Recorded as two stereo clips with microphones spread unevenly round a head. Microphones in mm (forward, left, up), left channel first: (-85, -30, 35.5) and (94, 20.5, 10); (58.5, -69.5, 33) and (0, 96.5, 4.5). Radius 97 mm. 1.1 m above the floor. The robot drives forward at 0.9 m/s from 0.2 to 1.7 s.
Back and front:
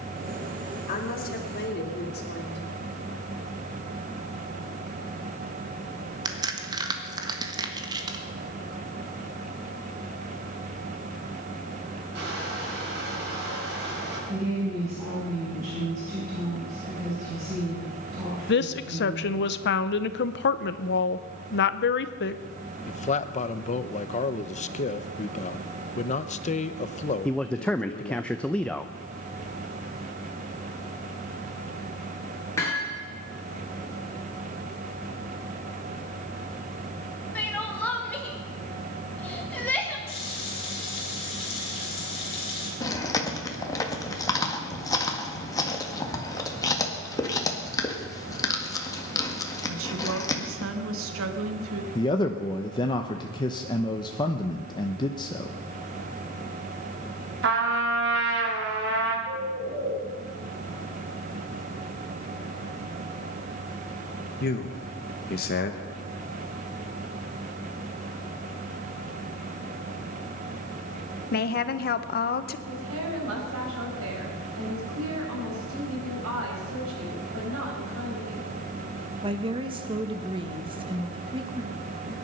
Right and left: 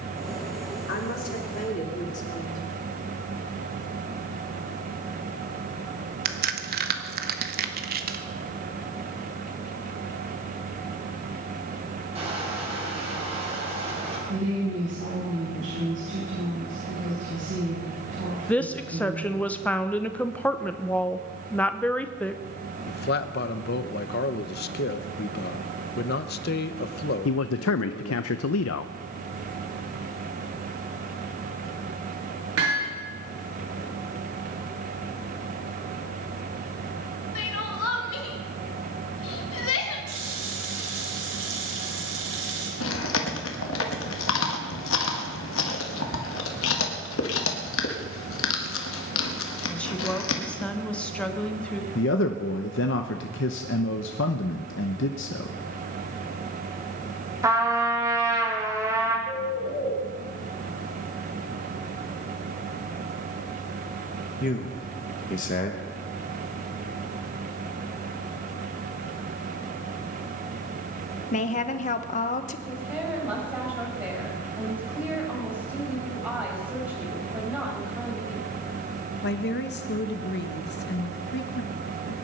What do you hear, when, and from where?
0.9 s a woman speaking: 115° right, 2.5 m; by 2.6 s 125° right, 3 m
6.2 s a crack: 85° left, 1.5 m
12.2 s crushing: 50° left, 6.5 m
14.3 s a woman speaking: 90° left, 8.5 m
18.5 s a woman speaking: 160° right, 0.8 m
22.9 s a man speaking: 110° right, 0.8 m
27.2 s a man speaking: 80° right, 0.5 m
32.6 s hammering: 120° left, 8 m
37.4 s crying: 80° right, 2 m
40.1 s a running tap: 135° left, 5 m
42.8 s chewing: 90° right, 1.8 m
49.7 s a woman speaking: 15° left, 1.5 m
52.0 s a man speaking: 95° right, 0.9 m
57.4 s a trumpet: 35° left, 3.5 m
59.3 s a bird: 15° right, 4 m
64.4 s a man speaking: 125° right, 1.2 m
71.3 s a woman speaking: 125° right, 0.9 m
72.7 s a woman speaking: 25° left, 5.5 m
79.2 s a woman speaking: 45° right, 1.4 m